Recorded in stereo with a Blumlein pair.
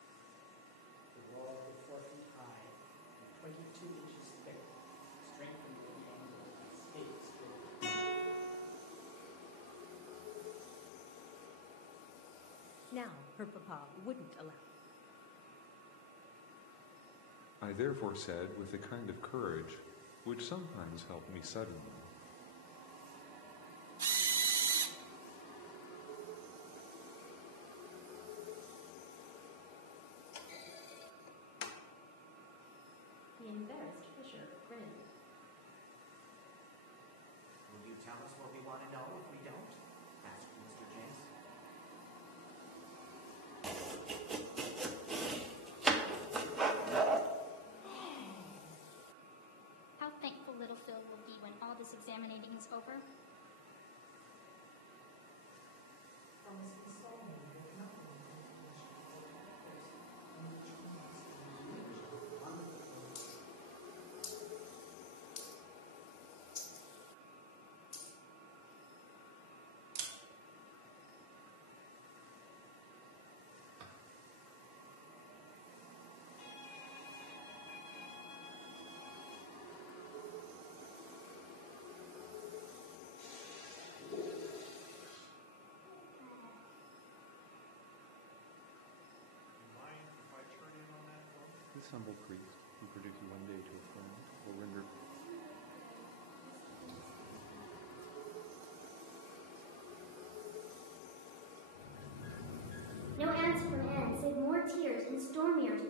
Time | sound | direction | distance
1.1 | a man speaking | 35° right | 2 m
7.8 | a guitar | 40° left | 4.5 m
12.9 | a woman speaking | 30° left | 0.7 m
17.6 | a man speaking | 45° left | 0.7 m
24.0 | a drill | 65° right | 0.5 m
30.4 | a clunk | 45° left | 1.0 m
33.4 | a woman speaking | 5° left | 1.8 m
37.7 | a man speaking | 30° right | 1.7 m
43.6 | chopping | 15° right | 1.0 m
47.7 | a gasp | 25° left | 0.9 m
50.0 | a woman speaking | 65° left | 0.5 m
56.4 | a woman speaking | 25° left | 4.5 m
61.4 | a man speaking | 15° left | 4.5 m
63.1 | a dropped coin | 30° left | 1.9 m
70.0 | a camera shutter | 45° right | 1.6 m
76.4 | a violin | 35° left | 4.5 m
83.2 | a toilet flushing | 25° left | 3.5 m
85.8 | a child speaking | 15° right | 4 m
89.6 | a man speaking | 5° left | 2.5 m
91.7 | a man speaking | 50° right | 0.6 m
94.9 | a woman speaking | 30° right | 2 m
96.7 | chewing | 65° right | 1.4 m
101.8 | a sliding door | 60° left | 1.4 m
103.2 | a woman speaking | 30° right | 3.5 m